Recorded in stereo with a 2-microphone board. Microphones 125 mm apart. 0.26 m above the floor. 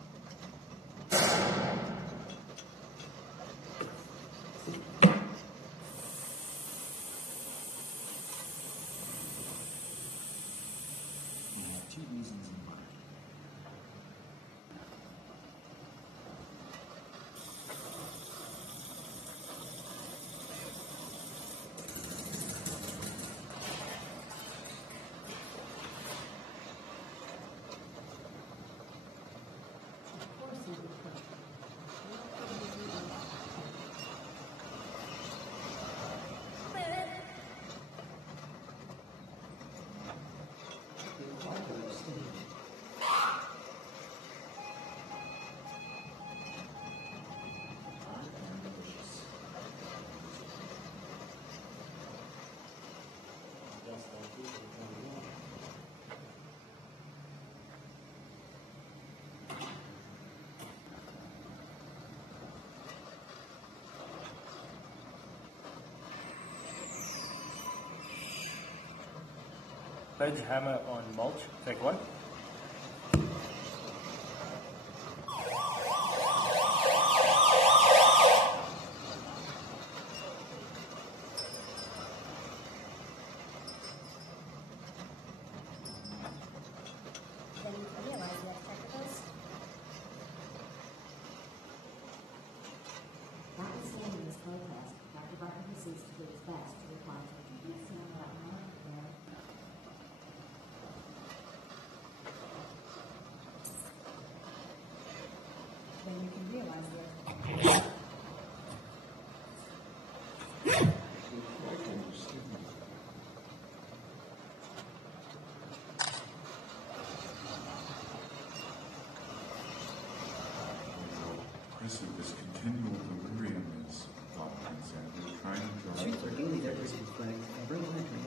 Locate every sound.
1.1 s a door slam: 25° right (ahead or behind), 0.9 m
3.8 s a drawer: 65° left (ahead or behind), 1.3 m
5.8 s a hiss: 75° right (ahead or behind), 6.5 m
11.6 s a man speaking: 60° left (ahead or behind), 3 m
17.4 s a running tap: 65° right (ahead or behind), 2 m
21.8 s typing on a keyboard: 40° right (ahead or behind), 5 m
23.5 s tearing paper: 15° right (ahead or behind), 6 m
30.1 s a woman speaking: 50° right (ahead or behind), 3 m
36.7 s singing: 15° left (ahead or behind), 0.8 m
41.0 s a man speaking: 55° right (ahead or behind), 7 m
43.0 s an alarm: 55° right (ahead or behind), 5.5 m
44.6 s an alarm clock: 80° right, 6 m
48.0 s a man speaking: 20° right (ahead or behind), 7.5 m
53.6 s a man speaking: 75° right (ahead or behind), 7 m
59.5 s a cupboard door: 75° right (ahead or behind), 5 m
66.1 s a bird: 70° left (ahead or behind), 0.9 m
70.2 s hammering: 15° left (ahead or behind), 0.9 m
75.3 s a siren: 15° right (ahead or behind), 3 m; by 78.4 s 65° right (ahead or behind), 5 m
81.4 s a doorbell: 40° left (ahead or behind), 2.5 m
87.5 s a woman speaking: 30° left (ahead or behind), 1.6 m
93.6 s a woman speaking: 25° right (ahead or behind), 2.5 m
97.5 s a woman speaking: 10° right (ahead or behind), 9.5 m
103.6 s keys jangling: 65° left (ahead or behind), 1.6 m
105.9 s a woman speaking: 35° left (ahead or behind), 1.8 m
107.3 s a zipper: 75° right (ahead or behind), 0.5 m
111.1 s a man speaking: 65° right (ahead or behind), 4 m
116.0 s a camera shutter: 30° left (ahead or behind), 0.9 m
120.9 s a man speaking: 55° right (ahead or behind), 2.5 m
125.9 s a man speaking: 60° right (ahead or behind), 2.5 m